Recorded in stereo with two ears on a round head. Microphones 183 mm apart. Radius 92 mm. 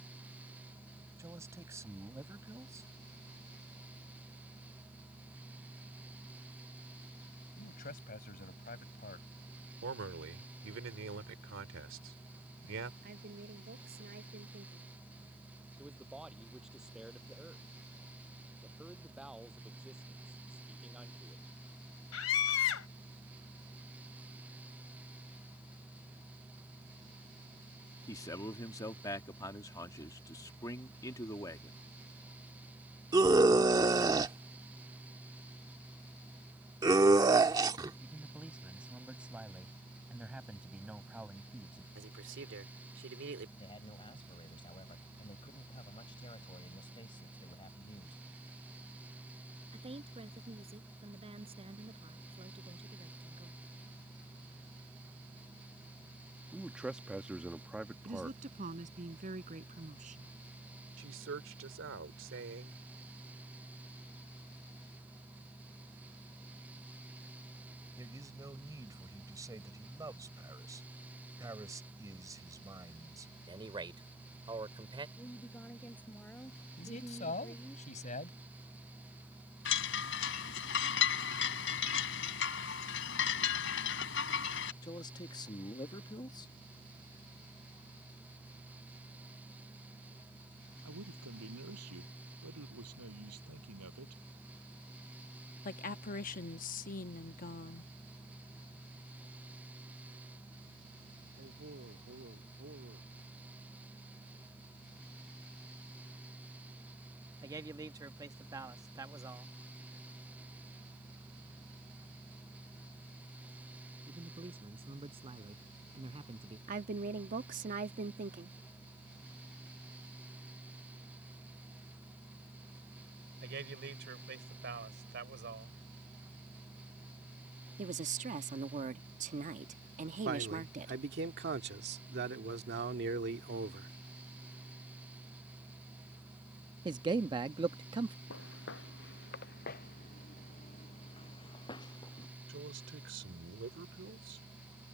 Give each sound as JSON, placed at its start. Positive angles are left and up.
{"t": 1.2, "sound": "a man speaking", "side_deg": -15}
{"t": 7.6, "sound": "a man speaking", "side_deg": 45}
{"t": 9.8, "sound": "a man speaking", "side_deg": -70}
{"t": 13.0, "sound": "a woman speaking", "side_deg": -50}
{"t": 15.8, "sound": "a man speaking", "side_deg": -5}
{"t": 22.1, "sound": "a scream", "side_deg": 80}
{"t": 28.1, "sound": "a man speaking", "side_deg": 15}
{"t": 33.1, "sound": "a scream", "side_deg": -20}
{"t": 38.0, "sound": "a man speaking", "side_deg": -5}
{"t": 42.0, "sound": "a man speaking", "side_deg": -65}
{"t": 43.6, "sound": "a man speaking", "side_deg": 25}
{"t": 49.7, "sound": "a woman speaking", "side_deg": -30}
{"t": 56.5, "sound": "a man speaking", "side_deg": -5}
{"t": 58.0, "sound": "a woman speaking", "side_deg": -40}
{"t": 61.0, "sound": "a woman speaking", "side_deg": -70}
{"t": 68.0, "sound": "a man speaking", "side_deg": -20}
{"t": 73.5, "sound": "a man speaking", "side_deg": -25}
{"t": 75.2, "sound": "a woman speaking", "side_deg": 10}
{"t": 76.8, "sound": "a man speaking", "side_deg": 35}
{"t": 79.7, "sound": "a chime", "side_deg": 60}
{"t": 84.8, "sound": "a man speaking", "side_deg": 20}
{"t": 90.8, "sound": "a man speaking", "side_deg": -85}
{"t": 95.7, "sound": "a woman speaking", "side_deg": 40}
{"t": 101.4, "sound": "a man speaking", "side_deg": -55}
{"t": 107.4, "sound": "a man speaking", "side_deg": -15}
{"t": 114.1, "sound": "a man speaking", "side_deg": -30}
{"t": 116.7, "sound": "a woman speaking", "side_deg": -45}
{"t": 123.4, "sound": "a man speaking", "side_deg": -60}
{"t": 127.8, "sound": "a woman speaking", "side_deg": -40}
{"t": 130.2, "sound": "a man speaking", "side_deg": -55}
{"t": 136.8, "sound": "a man speaking", "side_deg": -20}
{"t": 138.3, "sound": "footsteps", "side_deg": 70}
{"t": 142.5, "sound": "a man speaking", "side_deg": -65}